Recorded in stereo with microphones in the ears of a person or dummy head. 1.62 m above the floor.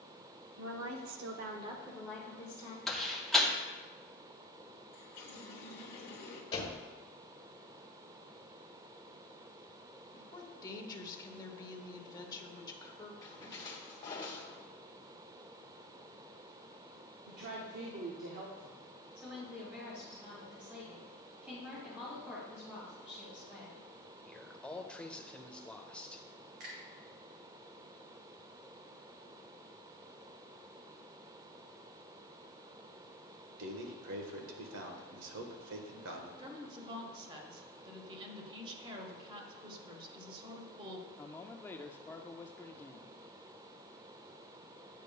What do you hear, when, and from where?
0.6 s a woman speaking: 85° right, 1.2 m; by 2.8 s 25° left (ahead or behind), 1.5 m
2.9 s a door slam: 5° left (ahead or behind), 0.8 m
4.9 s a running tap: 45° left (ahead or behind), 0.8 m
6.5 s a door slam: 30° left (ahead or behind), 1.4 m
10.1 s a woman speaking: 25° left (ahead or behind), 0.9 m
13.2 s a splash: 25° left (ahead or behind), 1.3 m
17.3 s a woman speaking: 45° right (ahead or behind), 0.7 m
19.1 s a woman speaking: 10° right (ahead or behind), 2 m
24.2 s a man speaking: 5° left (ahead or behind), 0.6 m
26.6 s a finger snap: 50° right (ahead or behind), 1.3 m
33.6 s a man speaking: 75° right (ahead or behind), 1.1 m
36.4 s a woman speaking: 30° right (ahead or behind), 1.3 m
41.2 s a man speaking: 15° left (ahead or behind), 0.6 m